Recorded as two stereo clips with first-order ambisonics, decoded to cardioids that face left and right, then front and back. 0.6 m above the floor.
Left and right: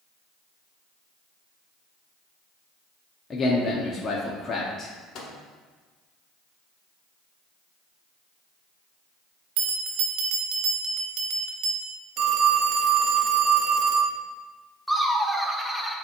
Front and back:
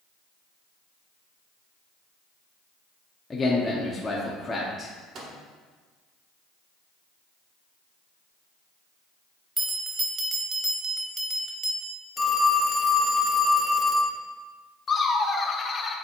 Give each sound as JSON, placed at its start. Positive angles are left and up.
{"t": 3.3, "sound": "a man speaking", "azimuth_deg": 55, "distance_m": 0.7}
{"t": 5.2, "sound": "a microwave", "azimuth_deg": 130, "distance_m": 1.3}
{"t": 9.6, "sound": "a bell", "azimuth_deg": -105, "distance_m": 0.7}
{"t": 12.2, "sound": "a phone ringing", "azimuth_deg": -80, "distance_m": 0.7}
{"t": 14.9, "sound": "laughter", "azimuth_deg": -5, "distance_m": 0.6}